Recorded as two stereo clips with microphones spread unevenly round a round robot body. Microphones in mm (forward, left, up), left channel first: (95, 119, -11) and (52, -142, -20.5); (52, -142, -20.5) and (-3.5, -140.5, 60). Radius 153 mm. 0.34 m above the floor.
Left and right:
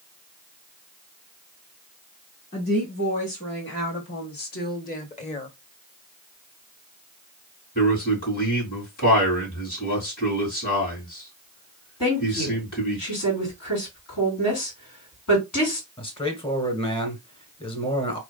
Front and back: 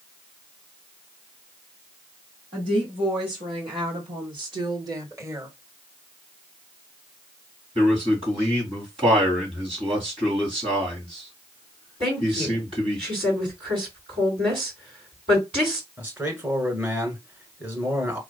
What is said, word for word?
A deep voice rang out upon the still, damp air. There was a gleam of fire in his lustreless eyes. Thank he you, seemed to be... she said with crisp coldness. But dis... A straightforward man is more an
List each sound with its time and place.
2.5 s a woman speaking: 135° left, 2 m; by 5.5 s 20° left, 1.2 m
7.8 s a man speaking: 145° left, 3.5 m
12.0 s a woman speaking: 125° left, 3.5 m
16.0 s a man speaking: 20° left, 1.7 m